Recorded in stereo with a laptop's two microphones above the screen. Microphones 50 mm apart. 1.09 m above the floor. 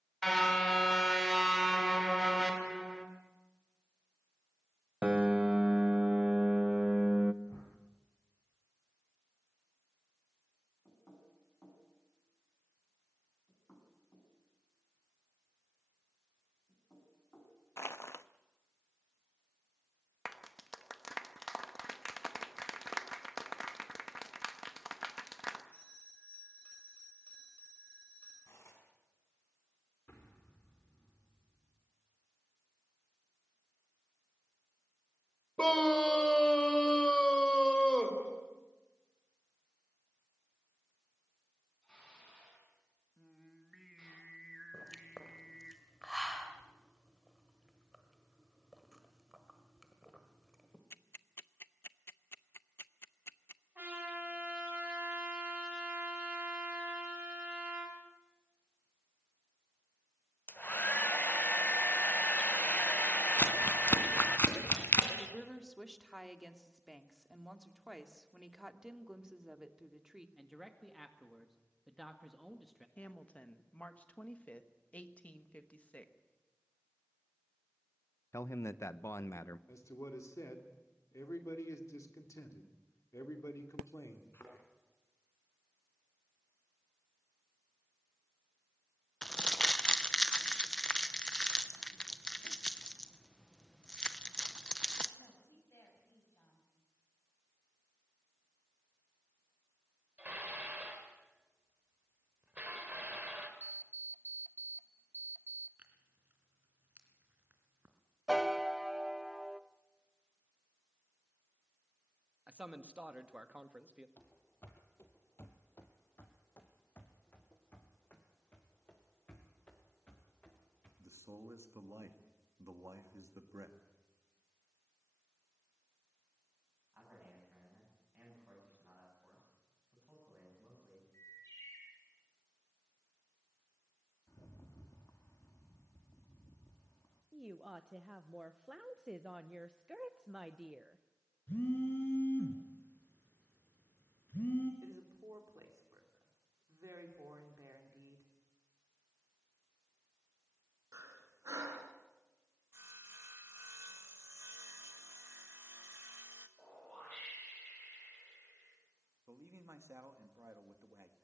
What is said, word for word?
The river swished high against its banks, and once or twice, when he caught dim glimpses of it through the trees. And directly afterwards, the doctor's own distress. Hamilton, March twenty-fifth, eighteen fifty-six. Tell him that that bond matter. As to what is said, everybody is discontented. Everybody complains. I summoned Stoddard to our conference via... The soul is the life. The life is the breath. As our name tournament, and before you came out of work, was hopefully and mostly... You ought to have more flounces on your skirts, my dear. It is a poor place, Bertha. Very poor and bare indeed. So leaving my saddle and bridle with the wagon.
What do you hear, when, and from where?
0.2 s a car horn: 5° left (ahead or behind), 2 m
5.0 s a piano: 20° right (ahead or behind), 0.6 m
7.4 s a whoosh: 70° left (ahead or behind), 5.5 m
10.8 s knocking: 35° left (ahead or behind), 5.5 m
17.8 s crushing: 60° left (ahead or behind), 0.6 m
20.2 s a clap: 10° left (ahead or behind), 0.8 m
25.7 s a bell: 25° left (ahead or behind), 6.5 m
28.4 s cutlery clinking: 65° left (ahead or behind), 6 m
30.1 s an explosion: 45° left (ahead or behind), 3.5 m
35.6 s a scream: 15° left (ahead or behind), 4.5 m
41.8 s dishes clattering: 20° left (ahead or behind), 7 m
43.2 s singing: 5° left (ahead or behind), 1.3 m
44.7 s a pop: centre (ahead or behind), 1.7 m
50.9 s ticking: 50° left (ahead or behind), 0.5 m
53.8 s a trumpet: 30° right (ahead or behind), 9 m
60.5 s a hair dryer: 30° left (ahead or behind), 0.7 m
63.4 s crumpling: 40° left (ahead or behind), 2 m
65.2 s a woman speaking: 15° right (ahead or behind), 2 m
70.4 s a man speaking: centre (ahead or behind), 2.0 m
73.0 s a woman speaking: 30° left (ahead or behind), 1.2 m
78.3 s a man speaking: 60° left (ahead or behind), 0.7 m
79.7 s a man speaking: 85° left, 2 m
84.3 s a thud: 50° left (ahead or behind), 3.5 m
89.2 s crumpling: 15° left (ahead or behind), 0.8 m
95.2 s a woman speaking: 65° left (ahead or behind), 7.5 m
100.2 s dishes clattering: 30° right (ahead or behind), 3.5 m
103.6 s an alarm clock: 50° left (ahead or behind), 0.8 m
105.8 s tearing paper: 35° right (ahead or behind), 2.5 m
108.3 s a piano: 10° right (ahead or behind), 0.9 m
112.5 s a man speaking: 25° right (ahead or behind), 1.5 m
114.2 s running footsteps: 35° left (ahead or behind), 1.8 m; by 120.9 s 25° left (ahead or behind), 6.5 m
121.0 s a man speaking: 75° right (ahead or behind), 1.9 m
126.9 s a man speaking: 30° right (ahead or behind), 9 m
131.1 s a bird: 85° left, 7.5 m
134.3 s a rattle: 80° left, 1.8 m
137.3 s a woman speaking: 20° right (ahead or behind), 0.7 m
141.5 s a phone buzzing: 45° left (ahead or behind), 2 m
144.8 s a woman speaking: 80° right, 3.5 m
150.9 s breathing: 70° right (ahead or behind), 3 m
152.7 s sawing: 55° right (ahead or behind), 1.4 m
156.6 s a whoosh: 30° left (ahead or behind), 6.5 m
159.3 s a man speaking: 60° right (ahead or behind), 2 m